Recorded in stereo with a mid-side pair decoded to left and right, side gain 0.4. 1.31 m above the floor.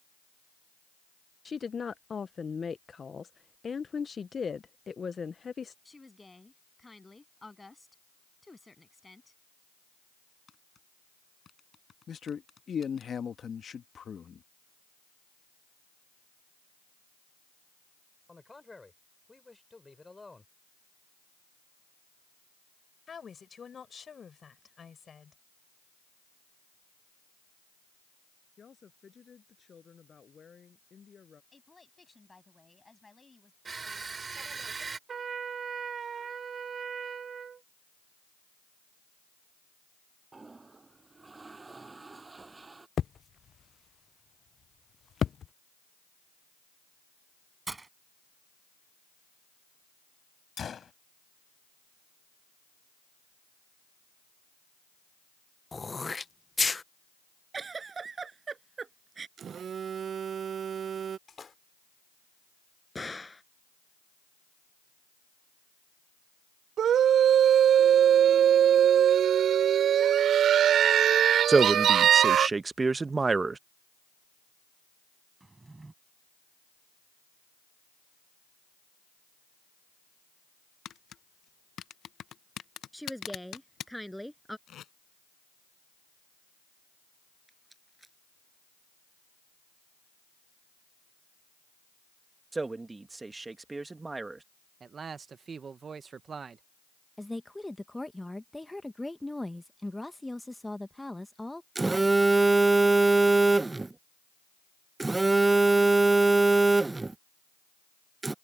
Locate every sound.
1.4 s a woman speaking: 40° left
5.8 s a woman speaking: 20° left
10.5 s tapping: 50° left
12.1 s a man speaking: 50° left
18.3 s a man speaking: 20° left
23.1 s a woman speaking: 45° left
28.6 s a woman speaking: 45° left
31.5 s a woman speaking: 20° left
33.6 s crushing: 40° right
35.1 s a trumpet: 55° right
40.3 s a toilet flushing: 30° right
43.0 s hammering: 55° left
47.7 s breaking glass: 25° right
50.6 s a gunshot: 50° left
55.7 s throat clearing: 25° left
57.5 s a giggle: 45° right
59.4 s a phone buzzing: 60° right
61.3 s a splash: 40° left
63.0 s a gunshot: 20° left
66.8 s a scream: 70° right
71.5 s a man speaking: 35° right
75.4 s a drawer: 25° right
80.8 s tapping: 70° left
82.9 s a woman speaking: straight ahead
84.7 s tape being pulled: 70° left
87.5 s a rattle: 10° right
92.5 s a man speaking: 25° right
94.8 s a man speaking: 45° right
97.2 s a woman speaking: 10° left
101.8 s a phone buzzing: 25° right